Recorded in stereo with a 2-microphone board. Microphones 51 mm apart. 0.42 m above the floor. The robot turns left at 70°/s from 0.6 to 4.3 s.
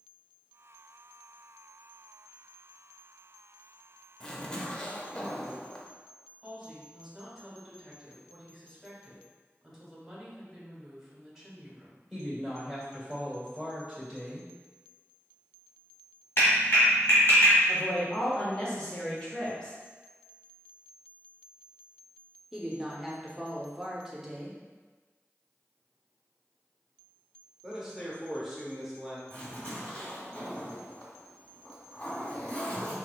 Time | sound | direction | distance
4.2 | a zipper | 10° left (ahead or behind) | 0.7 m
6.4 | a woman speaking | centre (ahead or behind) | 1.7 m
12.1 | a woman speaking | centre (ahead or behind) | 1.8 m
16.4 | a clap | 45° left (ahead or behind) | 1.8 m
17.7 | a woman speaking | 15° left (ahead or behind) | 0.9 m
22.5 | a woman speaking | 5° right (ahead or behind) | 0.8 m
27.6 | a man speaking | 5° right (ahead or behind) | 0.9 m
29.3 | a zipper | 25° left (ahead or behind) | 1.6 m